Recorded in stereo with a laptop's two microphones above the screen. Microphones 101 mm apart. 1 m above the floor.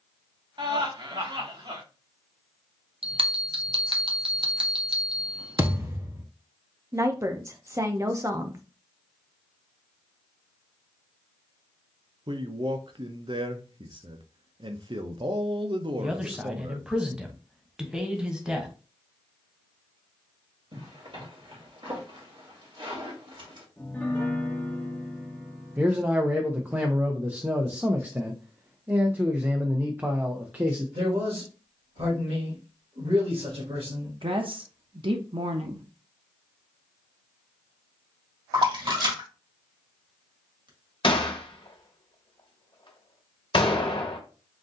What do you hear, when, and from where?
0.6 s laughter: 50° right (ahead or behind), 1.5 m
3.0 s a bell: 65° right (ahead or behind), 1.2 m
5.6 s a thud: 25° right (ahead or behind), 1.0 m
6.9 s a woman speaking: 30° right (ahead or behind), 0.6 m
12.3 s a man speaking: 55° right (ahead or behind), 0.6 m
16.0 s a man speaking: 5° right (ahead or behind), 0.8 m
20.7 s a zipper: 60° right (ahead or behind), 2.5 m
23.8 s a piano: 10° left (ahead or behind), 1.3 m
25.8 s a man speaking: 20° right (ahead or behind), 0.7 m
30.9 s a man speaking: 65° right (ahead or behind), 1.4 m
34.2 s a woman speaking: 65° right (ahead or behind), 0.6 m
38.5 s a splash: 55° right (ahead or behind), 1.6 m
41.0 s a gunshot: 60° left (ahead or behind), 1.2 m